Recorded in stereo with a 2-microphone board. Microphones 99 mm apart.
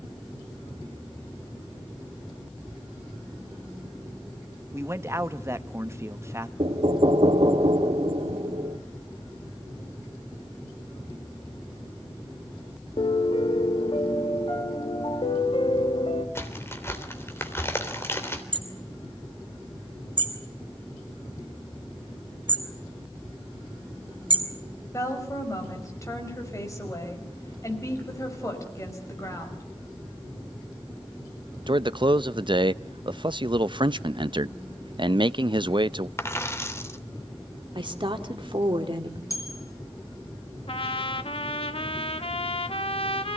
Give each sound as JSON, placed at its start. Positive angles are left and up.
{"t": 4.7, "sound": "a man speaking", "side_deg": -25, "distance_m": 1.0}
{"t": 6.6, "sound": "knocking", "side_deg": -85, "distance_m": 1.9}
{"t": 13.0, "sound": "a piano", "side_deg": 65, "distance_m": 2.0}
{"t": 16.4, "sound": "a crack", "side_deg": 25, "distance_m": 3.0}
{"t": 18.5, "sound": "hammering", "side_deg": -55, "distance_m": 3.0}
{"t": 24.9, "sound": "a woman speaking", "side_deg": 30, "distance_m": 5.0}
{"t": 31.7, "sound": "a man speaking", "side_deg": -55, "distance_m": 0.5}
{"t": 36.2, "sound": "a dropped coin", "side_deg": 25, "distance_m": 1.2}
{"t": 37.8, "sound": "a woman speaking", "side_deg": -55, "distance_m": 2.0}
{"t": 39.3, "sound": "a bell", "side_deg": 30, "distance_m": 4.0}
{"t": 40.7, "sound": "a trumpet", "side_deg": 65, "distance_m": 1.5}